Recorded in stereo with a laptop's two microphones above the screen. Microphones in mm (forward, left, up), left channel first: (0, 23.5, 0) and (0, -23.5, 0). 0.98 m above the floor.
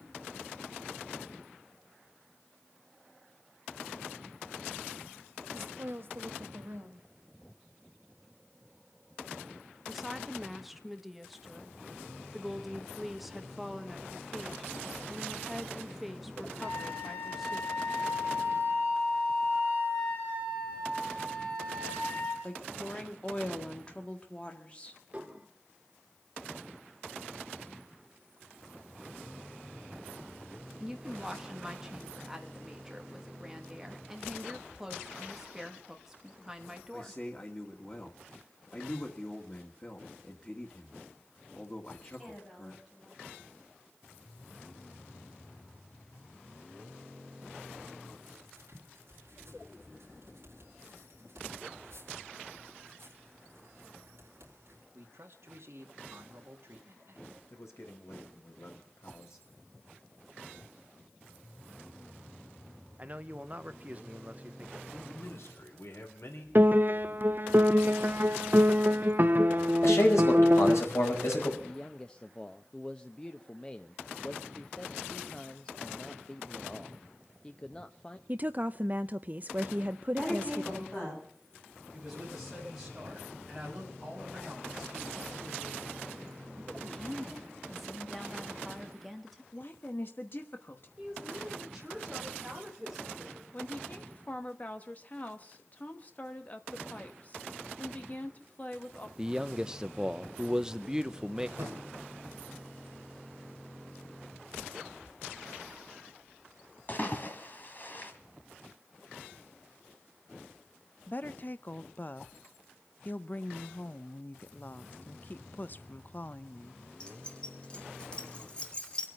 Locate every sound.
5.5 s a woman speaking: 55° right (ahead or behind), 1.2 m
9.9 s a woman speaking: centre (ahead or behind), 1.2 m
16.6 s a flute: 25° left (ahead or behind), 5 m
22.4 s a woman speaking: 25° left (ahead or behind), 1.8 m
25.1 s dishes clattering: 30° right (ahead or behind), 1.5 m
30.8 s a woman speaking: 10° right (ahead or behind), 1.3 m
36.9 s a man speaking: 35° left (ahead or behind), 2 m
42.2 s a woman speaking: 10° left (ahead or behind), 5 m
48.3 s writing: 65° right (ahead or behind), 4 m
54.9 s a man speaking: 70° right (ahead or behind), 1.8 m
57.5 s a man speaking: 90° left, 4 m
63.0 s a man speaking: 35° right (ahead or behind), 0.8 m
64.9 s a man speaking: 75° left (ahead or behind), 3.5 m
66.5 s a piano: 45° right (ahead or behind), 0.6 m
69.8 s a man speaking: 75° left (ahead or behind), 4.5 m
71.6 s a man speaking: 20° left (ahead or behind), 0.8 m
78.3 s a woman speaking: 40° right (ahead or behind), 0.5 m
80.1 s a woman speaking: 20° left (ahead or behind), 9 m
81.9 s a man speaking: 5° right (ahead or behind), 6.5 m
86.8 s a woman speaking: centre (ahead or behind), 1.2 m
89.5 s a woman speaking: 50° left (ahead or behind), 1.2 m
91.0 s a woman speaking: 10° right (ahead or behind), 3.5 m
93.5 s a woman speaking: 35° left (ahead or behind), 1.2 m
99.2 s a man speaking: 15° right (ahead or behind), 0.6 m
101.6 s a thud: 45° right (ahead or behind), 3.5 m
106.9 s a splash: 40° left (ahead or behind), 1.8 m
111.1 s a woman speaking: 40° left (ahead or behind), 0.6 m
117.0 s keys jangling: 20° left (ahead or behind), 1.2 m